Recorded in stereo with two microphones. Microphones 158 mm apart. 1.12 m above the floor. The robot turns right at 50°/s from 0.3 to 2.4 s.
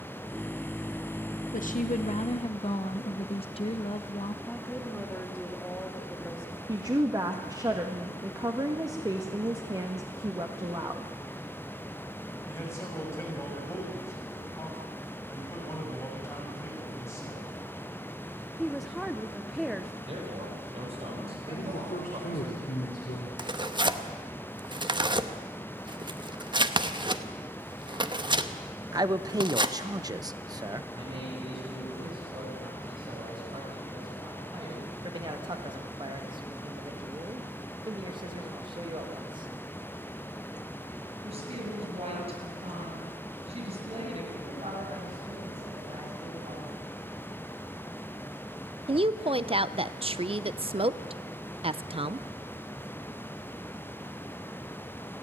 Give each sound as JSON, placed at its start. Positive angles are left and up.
{"t": 1.5, "sound": "a woman speaking", "azimuth_deg": 90, "distance_m": 0.7}
{"t": 4.5, "sound": "a woman speaking", "side_deg": 10, "distance_m": 1.9}
{"t": 6.7, "sound": "a woman speaking", "side_deg": -25, "distance_m": 1.3}
{"t": 12.5, "sound": "a man speaking", "side_deg": 15, "distance_m": 6.5}
{"t": 18.6, "sound": "a woman speaking", "side_deg": 0, "distance_m": 0.8}
{"t": 20.1, "sound": "a man speaking", "side_deg": -40, "distance_m": 5.0}
{"t": 21.5, "sound": "a man speaking", "side_deg": 75, "distance_m": 3.0}
{"t": 23.4, "sound": "tearing paper", "side_deg": -30, "distance_m": 0.9}
{"t": 28.9, "sound": "a man speaking", "side_deg": -25, "distance_m": 0.7}
{"t": 30.9, "sound": "a man speaking", "side_deg": -30, "distance_m": 5.5}
{"t": 35.0, "sound": "a man speaking", "side_deg": -30, "distance_m": 2.0}
{"t": 41.2, "sound": "a woman speaking", "side_deg": -40, "distance_m": 8.0}
{"t": 44.4, "sound": "a woman speaking", "side_deg": -50, "distance_m": 9.5}
{"t": 48.9, "sound": "a woman speaking", "side_deg": -35, "distance_m": 0.6}